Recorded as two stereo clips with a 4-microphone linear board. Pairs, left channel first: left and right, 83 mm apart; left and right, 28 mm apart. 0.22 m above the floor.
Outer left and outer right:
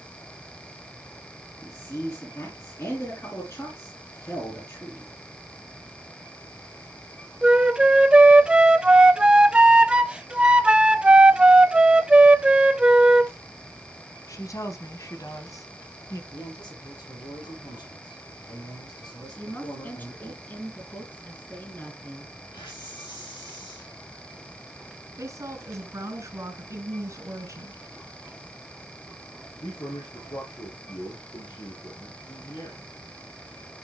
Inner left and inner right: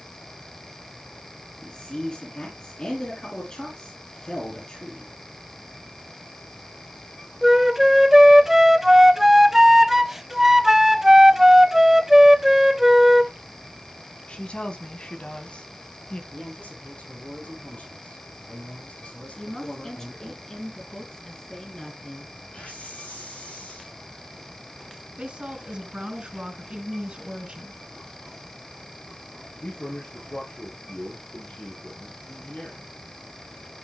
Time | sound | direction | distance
1.6 | a man speaking | 35° left (ahead or behind) | 3.5 m
7.4 | a flute | 15° right (ahead or behind) | 0.5 m
14.3 | a woman speaking | 40° left (ahead or behind) | 1.3 m
16.3 | a man speaking | 60° left (ahead or behind) | 7.5 m
19.4 | a woman speaking | 20° left (ahead or behind) | 3.5 m
22.5 | a hiss | 75° left (ahead or behind) | 8 m
25.2 | a woman speaking | 40° right (ahead or behind) | 3.5 m
29.6 | a man speaking | 75° left (ahead or behind) | 3.5 m